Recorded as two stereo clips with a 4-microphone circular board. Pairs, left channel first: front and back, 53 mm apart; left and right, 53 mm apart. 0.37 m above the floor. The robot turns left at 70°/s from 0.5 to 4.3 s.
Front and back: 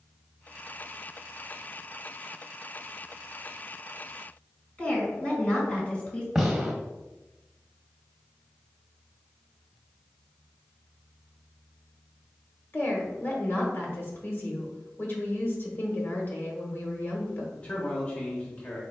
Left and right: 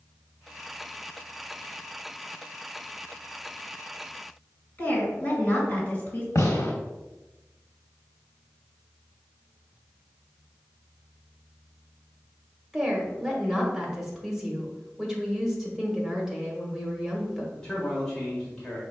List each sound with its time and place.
4.8 s a woman speaking: 50° left, 1.9 m
6.3 s a gunshot: 95° left, 1.2 m
12.7 s a woman speaking: 10° right, 1.2 m
17.5 s a man speaking: 25° left, 1.3 m